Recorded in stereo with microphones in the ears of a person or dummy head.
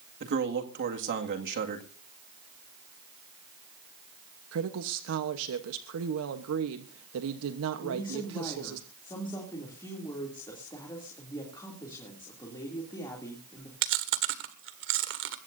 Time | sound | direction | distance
0.2 | a man speaking | 55° right (ahead or behind) | 2 m
4.5 | a woman speaking | 75° right (ahead or behind) | 1.1 m
7.8 | a woman speaking | 20° left (ahead or behind) | 3 m
13.8 | chewing | 60° right (ahead or behind) | 1.5 m